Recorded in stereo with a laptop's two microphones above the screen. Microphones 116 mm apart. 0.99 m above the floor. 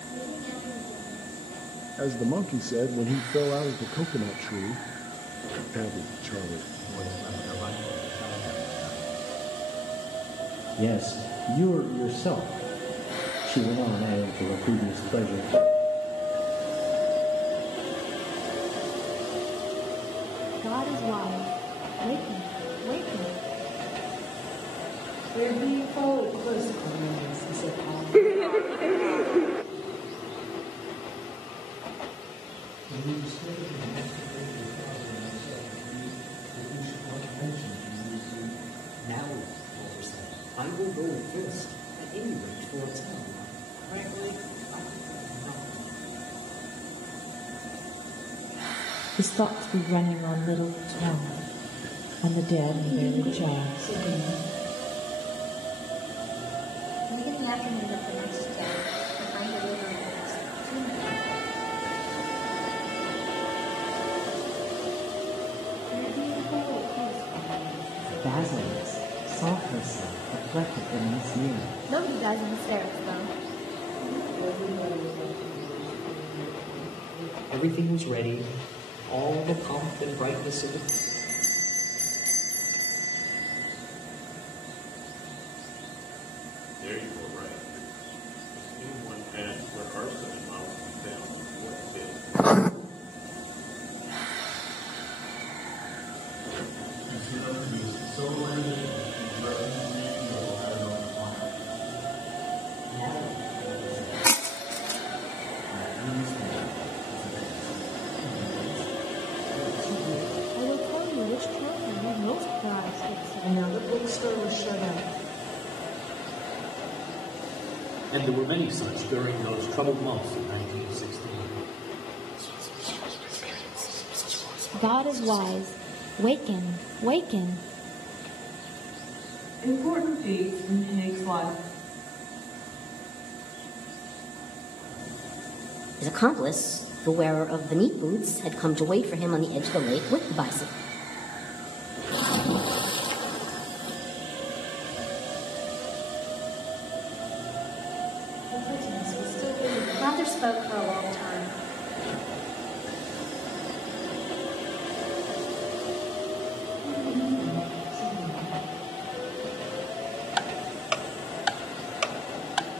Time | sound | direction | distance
0.1 | a woman speaking | 65° right (ahead or behind) | 9.5 m
2.0 | a man speaking | 10° right (ahead or behind) | 0.7 m
6.8 | a man speaking | 10° left (ahead or behind) | 9 m
10.8 | a man speaking | 70° left (ahead or behind) | 1.1 m
15.5 | a piano | 60° right (ahead or behind) | 5 m
20.6 | a woman speaking | 20° right (ahead or behind) | 1.1 m
25.3 | a woman speaking | 45° left (ahead or behind) | 3.5 m
28.1 | laughter | 10° right (ahead or behind) | 0.6 m
32.9 | a man speaking | 40° right (ahead or behind) | 6.5 m
39.0 | a man speaking | 80° right | 3 m
43.9 | a man speaking | 55° right (ahead or behind) | 2.5 m
49.2 | a woman speaking | 65° left (ahead or behind) | 0.8 m
52.7 | a woman speaking | 10° right (ahead or behind) | 2.5 m
57.1 | a woman speaking | 30° left (ahead or behind) | 1.8 m
61.0 | a trumpet | 5° right (ahead or behind) | 5 m
65.9 | a woman speaking | 80° left | 1.9 m
68.1 | a woman speaking | 25° right (ahead or behind) | 1.4 m
71.9 | a woman speaking | 40° right (ahead or behind) | 0.9 m
74.0 | a woman speaking | 70° right (ahead or behind) | 8 m
77.5 | a man speaking | 80° left | 2.5 m
80.9 | a bell | 65° right (ahead or behind) | 9.5 m
86.8 | a man speaking | 15° right (ahead or behind) | 3 m
92.3 | writing | 10° left (ahead or behind) | 0.7 m
97.1 | a man speaking | 45° right (ahead or behind) | 10 m
102.9 | a man speaking | 65° right (ahead or behind) | 3.5 m
104.2 | breaking glass | 20° left (ahead or behind) | 0.8 m
105.7 | a man speaking | 25° right (ahead or behind) | 8.5 m
110.6 | a woman speaking | 70° left (ahead or behind) | 1.0 m
113.4 | a woman speaking | 30° left (ahead or behind) | 3 m
118.1 | a man speaking | 35° right (ahead or behind) | 2 m
122.4 | whispering | 10° right (ahead or behind) | 1.9 m
124.7 | a woman speaking | 55° right (ahead or behind) | 0.6 m
129.6 | a woman speaking | 15° right (ahead or behind) | 6.5 m
136.0 | a woman speaking | 5° left (ahead or behind) | 1.5 m
142.1 | a splash | 45° left (ahead or behind) | 0.8 m
148.5 | a woman speaking | 40° left (ahead or behind) | 5 m
150.0 | a woman speaking | 5° right (ahead or behind) | 2.5 m
156.8 | a woman speaking | 35° right (ahead or behind) | 3.5 m
160.4 | ticking | 10° right (ahead or behind) | 0.9 m